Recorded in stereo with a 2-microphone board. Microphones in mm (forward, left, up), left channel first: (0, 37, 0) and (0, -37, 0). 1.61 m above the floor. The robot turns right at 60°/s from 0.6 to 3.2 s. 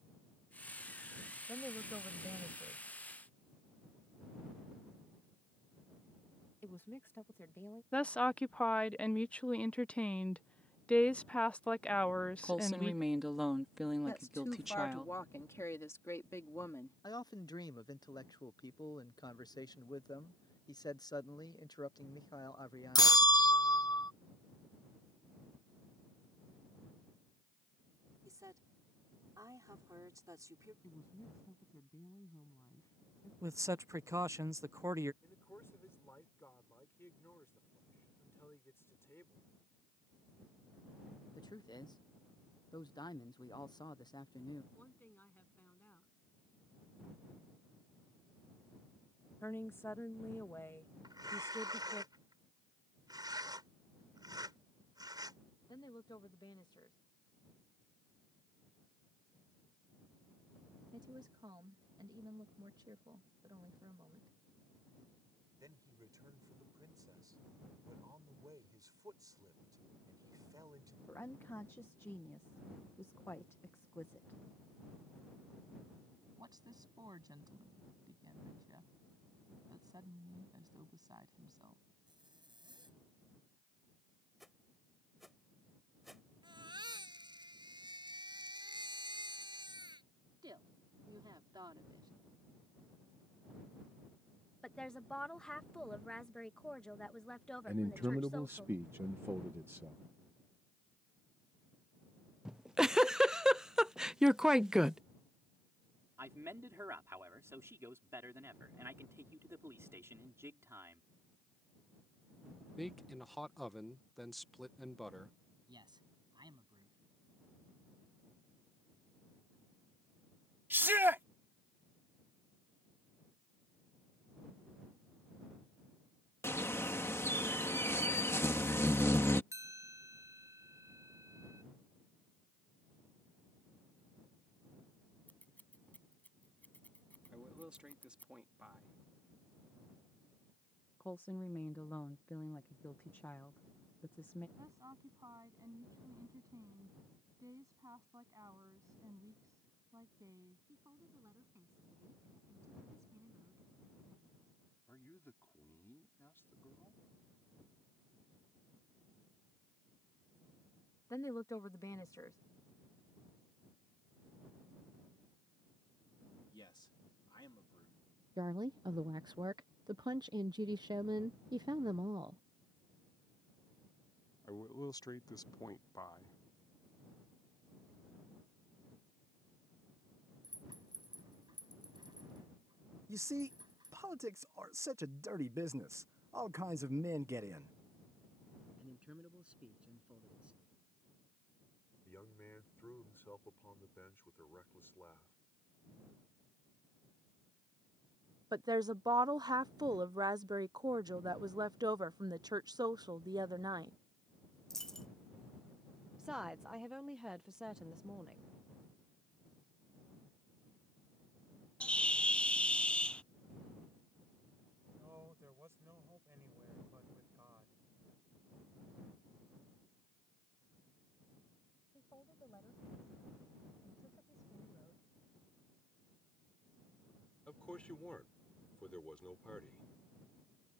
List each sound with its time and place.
1.5 s a woman speaking: 165° left; by 2.8 s 115° right
6.6 s a woman speaking: 30° left (ahead or behind)
7.9 s a woman speaking: 15° left (ahead or behind)
12.4 s a woman speaking: 5° right (ahead or behind)
14.1 s a woman speaking: 40° left (ahead or behind)
17.0 s a man speaking: 60° left (ahead or behind)
22.9 s a bell: 60° left (ahead or behind)
28.2 s a woman speaking: 50° right (ahead or behind)
30.8 s a woman speaking: 45° left (ahead or behind)
33.4 s a man speaking: 40° right (ahead or behind)
35.2 s a man speaking: 35° left (ahead or behind)
41.4 s a man speaking: 70° left (ahead or behind)
44.7 s a woman speaking: 25° left (ahead or behind)
49.4 s a woman speaking: 35° left (ahead or behind)
51.0 s tearing paper: 65° right (ahead or behind)
55.7 s a woman speaking: 75° left (ahead or behind)
60.9 s a woman speaking: 70° right (ahead or behind)
65.6 s a man speaking: 55° right (ahead or behind)
71.1 s a woman speaking: 35° left (ahead or behind)
76.4 s a woman speaking: 60° right (ahead or behind)
82.1 s a zipper: 80° right
84.4 s a whoosh: centre (ahead or behind)
86.4 s a baby crying: 85° right
90.4 s a woman speaking: 70° right (ahead or behind)
94.6 s a woman speaking: 10° left (ahead or behind)
97.7 s a man speaking: 30° right (ahead or behind)
102.5 s a giggle: 10° right (ahead or behind)
106.2 s a man speaking: 35° right (ahead or behind)
112.8 s a man speaking: centre (ahead or behind)
115.7 s a man speaking: 75° right (ahead or behind)
120.7 s a shout: 30° right (ahead or behind)
126.4 s a bird: 35° left (ahead or behind)
129.5 s a bell: 45° right (ahead or behind)
135.3 s scissors: 25° left (ahead or behind)
137.3 s a man speaking: 15° right (ahead or behind)
141.0 s a woman speaking: 30° left (ahead or behind)
144.6 s a woman speaking: 50° right (ahead or behind)
150.7 s a woman speaking: 40° right (ahead or behind)
154.9 s a man speaking: 30° left (ahead or behind)
161.1 s a woman speaking: 50° left (ahead or behind)
166.5 s a man speaking: 90° left
168.4 s a woman speaking: 70° right (ahead or behind)
174.4 s a man speaking: 55° left (ahead or behind)
180.4 s a rattle: 80° right
183.1 s a man speaking: 40° right (ahead or behind)
188.8 s a man speaking: 15° right (ahead or behind)
192.1 s a man speaking: 30° left (ahead or behind)
198.5 s a woman speaking: 65° right (ahead or behind)
204.7 s a dropped coin: 5° left (ahead or behind)
206.2 s a woman speaking: 10° right (ahead or behind)
211.8 s a bird: 15° left (ahead or behind)
215.0 s a man speaking: 35° right (ahead or behind)
221.9 s a woman speaking: 50° left (ahead or behind)
227.5 s a man speaking: 15° left (ahead or behind)